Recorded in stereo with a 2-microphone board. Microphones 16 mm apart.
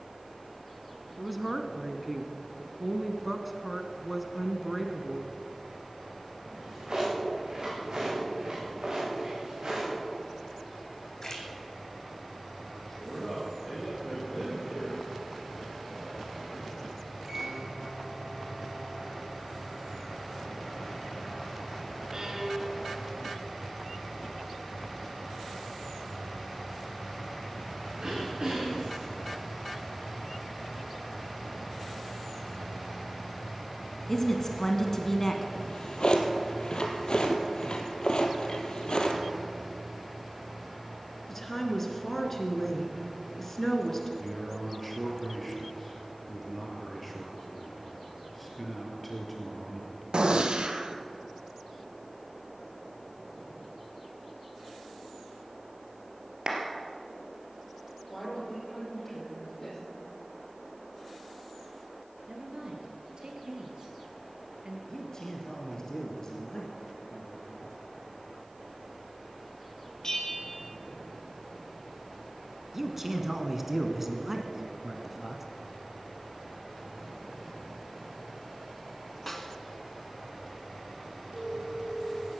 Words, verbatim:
It was heartbreaking. Only Buck's heart was unbreakable. Isn't it splendid to be neck? The time was far too late. The snow was too... We are on short rations with not very short food. Spin out till tomorrow. Why don't we put a meter with this? Never mind. Take these. And you can't always do what's in my life. You can't always do as you like, Bart the Fox.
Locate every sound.
1.2 s a woman speaking: 5° right (ahead or behind), 1.1 m
6.5 s a drawer: 35° right (ahead or behind), 6.5 m
11.2 s a splash: 25° left (ahead or behind), 2.5 m
12.9 s a man speaking: 20° left (ahead or behind), 6 m
17.2 s a microwave: 15° right (ahead or behind), 4.5 m
22.1 s a violin: 45° right (ahead or behind), 1.7 m
28.0 s throat clearing: 45° right (ahead or behind), 4 m
34.1 s a woman speaking: 15° left (ahead or behind), 1.2 m
35.5 s a drawer: 65° left (ahead or behind), 1.6 m
41.3 s a woman speaking: 15° left (ahead or behind), 2.0 m
44.2 s a man speaking: centre (ahead or behind), 3 m
50.1 s a gunshot: 75° right (ahead or behind), 1.0 m
56.5 s a clap: 50° right (ahead or behind), 3 m
58.1 s a woman speaking: 25° left (ahead or behind), 6 m
62.3 s a woman speaking: 60° right (ahead or behind), 3 m
64.9 s a man speaking: 30° left (ahead or behind), 2.5 m
70.0 s a bell: 30° left (ahead or behind), 1.7 m
72.7 s a man speaking: 20° right (ahead or behind), 1.5 m
79.3 s a snare drum: 10° left (ahead or behind), 1.1 m
81.3 s a phone ringing: 80° right, 5 m